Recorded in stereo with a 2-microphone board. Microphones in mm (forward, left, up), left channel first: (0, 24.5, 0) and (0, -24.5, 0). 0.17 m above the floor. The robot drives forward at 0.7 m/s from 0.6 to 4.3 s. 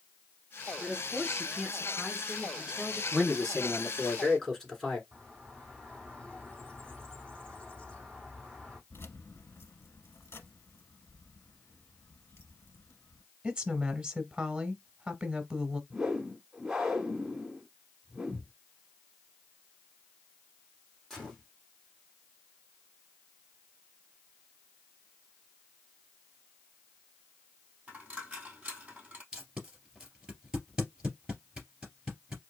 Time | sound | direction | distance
0.8 | a woman speaking | centre (ahead or behind) | 2.5 m
3.1 | a man speaking | 10° left (ahead or behind) | 1.4 m
5.1 | a bird | 15° left (ahead or behind) | 3 m
8.9 | keys jangling | 55° left (ahead or behind) | 1.1 m
13.4 | a woman speaking | 20° right (ahead or behind) | 1.0 m
15.9 | a whoosh | 15° right (ahead or behind) | 1.1 m
21.1 | a gunshot | 5° left (ahead or behind) | 2.5 m
27.9 | a dropped coin | 25° right (ahead or behind) | 1.7 m
29.3 | tape being pulled | 15° right (ahead or behind) | 2.5 m